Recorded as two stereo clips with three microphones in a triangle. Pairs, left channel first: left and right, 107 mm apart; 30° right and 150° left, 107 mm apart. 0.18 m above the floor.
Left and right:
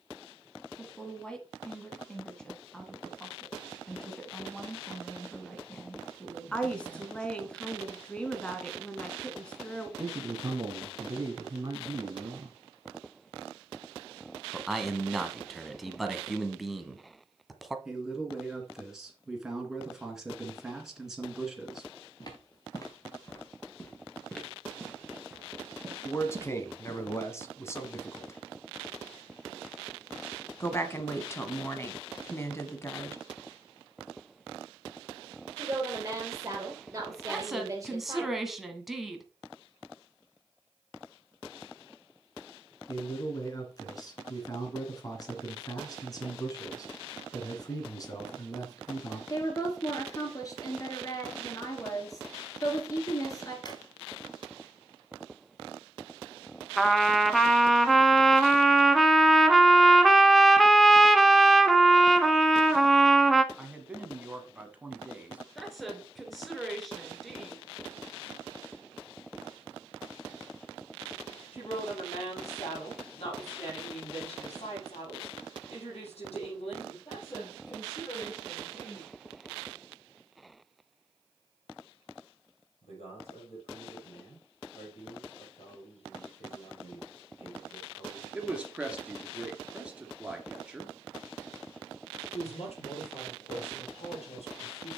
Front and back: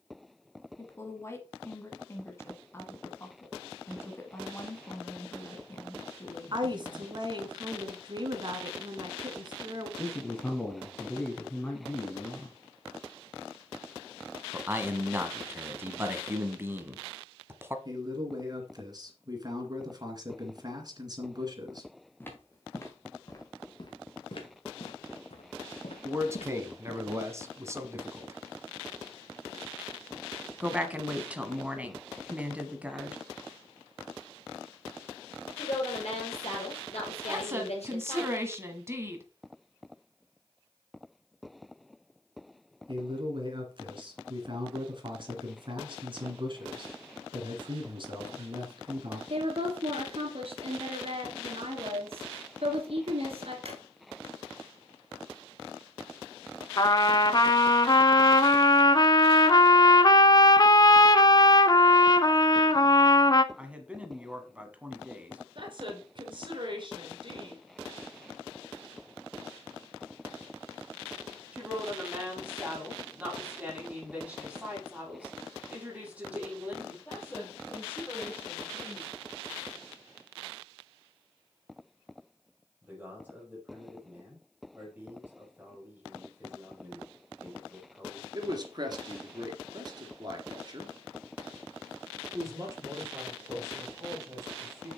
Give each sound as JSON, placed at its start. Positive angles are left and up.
{"t": 0.8, "sound": "a woman speaking", "azimuth_deg": 15, "distance_m": 1.4}
{"t": 6.5, "sound": "a woman speaking", "azimuth_deg": 165, "distance_m": 1.6}
{"t": 10.0, "sound": "a man speaking", "azimuth_deg": -100, "distance_m": 1.4}
{"t": 14.5, "sound": "a man speaking", "azimuth_deg": -175, "distance_m": 1.1}
{"t": 17.9, "sound": "a man speaking", "azimuth_deg": -175, "distance_m": 2.0}
{"t": 22.2, "sound": "footsteps", "azimuth_deg": 40, "distance_m": 2.5}
{"t": 26.0, "sound": "a man speaking", "azimuth_deg": 120, "distance_m": 1.3}
{"t": 30.6, "sound": "a woman speaking", "azimuth_deg": 90, "distance_m": 1.1}
{"t": 35.6, "sound": "a woman speaking", "azimuth_deg": -30, "distance_m": 3.5}
{"t": 37.3, "sound": "a woman speaking", "azimuth_deg": -175, "distance_m": 1.5}
{"t": 42.9, "sound": "a man speaking", "azimuth_deg": 135, "distance_m": 2.5}
{"t": 49.3, "sound": "a woman speaking", "azimuth_deg": 145, "distance_m": 3.0}
{"t": 53.6, "sound": "a drawer", "azimuth_deg": 135, "distance_m": 1.6}
{"t": 56.8, "sound": "a trumpet", "azimuth_deg": 0, "distance_m": 0.7}
{"t": 63.5, "sound": "a man speaking", "azimuth_deg": -145, "distance_m": 1.6}
{"t": 65.5, "sound": "a woman speaking", "azimuth_deg": 180, "distance_m": 3.0}
{"t": 71.5, "sound": "a woman speaking", "azimuth_deg": 75, "distance_m": 6.0}
{"t": 77.0, "sound": "a woman speaking", "azimuth_deg": 40, "distance_m": 4.5}
{"t": 82.8, "sound": "a man speaking", "azimuth_deg": 75, "distance_m": 5.5}
{"t": 88.3, "sound": "a man speaking", "azimuth_deg": -170, "distance_m": 2.5}
{"t": 92.3, "sound": "a woman speaking", "azimuth_deg": 90, "distance_m": 4.0}